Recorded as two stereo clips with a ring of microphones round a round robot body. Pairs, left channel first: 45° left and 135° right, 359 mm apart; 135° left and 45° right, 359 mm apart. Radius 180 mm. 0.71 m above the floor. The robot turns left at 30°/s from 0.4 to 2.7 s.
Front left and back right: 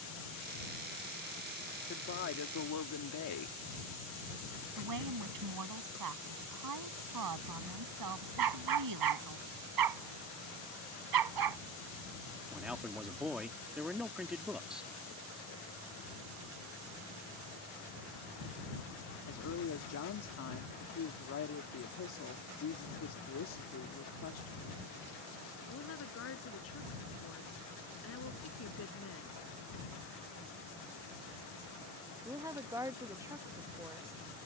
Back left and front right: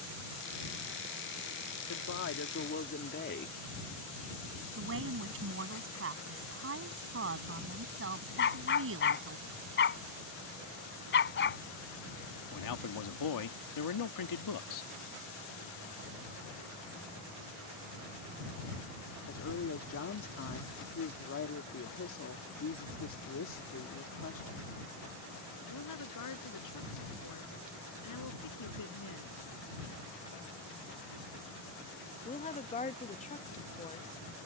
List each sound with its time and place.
1.9 s a woman speaking: 100° left; by 3.5 s 80° left
4.8 s a woman speaking: 100° right
8.4 s a dog barking: 165° right
12.5 s a man speaking: 135° left
19.3 s a woman speaking: 90° left
25.7 s a woman speaking: 95° left
32.2 s a woman speaking: 160° left